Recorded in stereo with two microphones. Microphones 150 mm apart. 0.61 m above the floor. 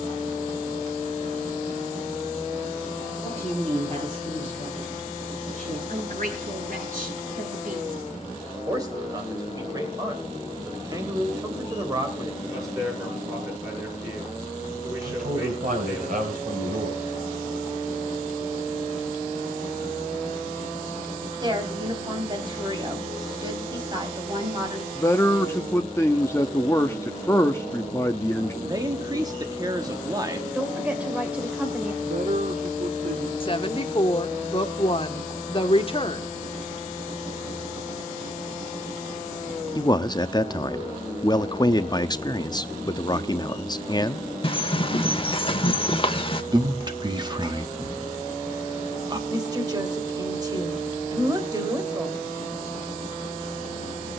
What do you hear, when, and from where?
3.2 s a woman speaking: 45° right (ahead or behind), 9.5 m; by 5.8 s 50° right (ahead or behind), 11 m
5.9 s a woman speaking: 60° right (ahead or behind), 7 m
8.7 s a man speaking: 25° right (ahead or behind), 2.5 m
12.4 s a man speaking: 20° right (ahead or behind), 8 m
15.0 s a man speaking: 60° right (ahead or behind), 4 m
21.4 s a woman speaking: 30° right (ahead or behind), 3.5 m
24.9 s a man speaking: 15° left (ahead or behind), 0.9 m
28.6 s a man speaking: 25° right (ahead or behind), 1.1 m
30.5 s a woman speaking: 10° right (ahead or behind), 3 m
32.0 s a man speaking: 60° right (ahead or behind), 2.0 m
33.4 s a woman speaking: 35° left (ahead or behind), 1.1 m
39.8 s a man speaking: 25° left (ahead or behind), 0.7 m
44.4 s a bird: 35° left (ahead or behind), 1.0 m
46.5 s a man speaking: 30° right (ahead or behind), 1.4 m
49.3 s a woman speaking: 25° right (ahead or behind), 2.5 m